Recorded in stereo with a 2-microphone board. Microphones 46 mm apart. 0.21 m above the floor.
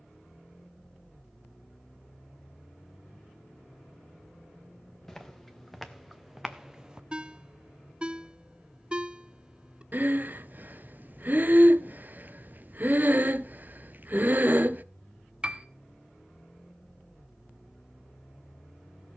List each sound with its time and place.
5.1 s footsteps: 5° left (ahead or behind), 1.9 m; by 7.0 s 20° right (ahead or behind), 1.0 m
7.1 s a ringtone: 20° right (ahead or behind), 0.9 m
9.9 s breathing: 40° right (ahead or behind), 0.6 m
15.4 s a piano: 20° right (ahead or behind), 1.2 m